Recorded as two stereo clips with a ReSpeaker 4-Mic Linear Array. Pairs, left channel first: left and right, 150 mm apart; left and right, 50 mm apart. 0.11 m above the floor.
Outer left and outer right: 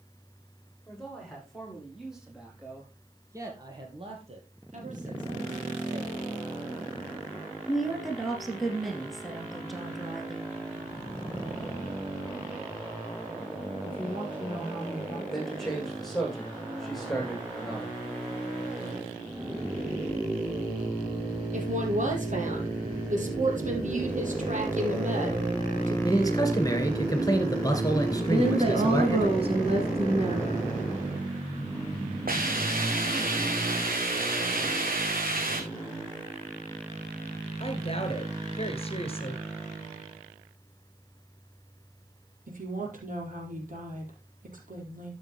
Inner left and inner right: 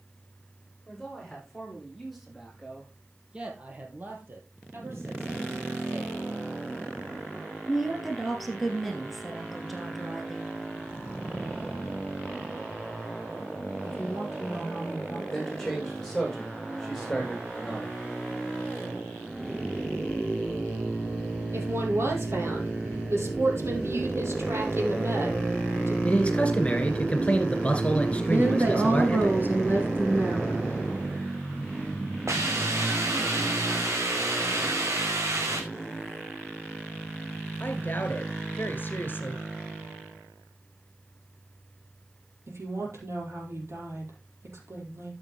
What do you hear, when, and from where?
0.9 s a man speaking: 5° left (ahead or behind), 6.5 m; by 6.3 s 60° right (ahead or behind), 3.5 m
7.7 s a woman speaking: centre (ahead or behind), 2.5 m
13.8 s a woman speaking: 10° right (ahead or behind), 8 m
15.3 s a man speaking: centre (ahead or behind), 8.5 m
21.5 s a woman speaking: 60° right (ahead or behind), 3.5 m
26.1 s a man speaking: 25° left (ahead or behind), 1.9 m
28.3 s a woman speaking: 40° right (ahead or behind), 5.5 m
32.3 s a hiss: 80° right, 2 m
37.6 s a woman speaking: 40° left (ahead or behind), 1.5 m
42.5 s a woman speaking: 65° right (ahead or behind), 4 m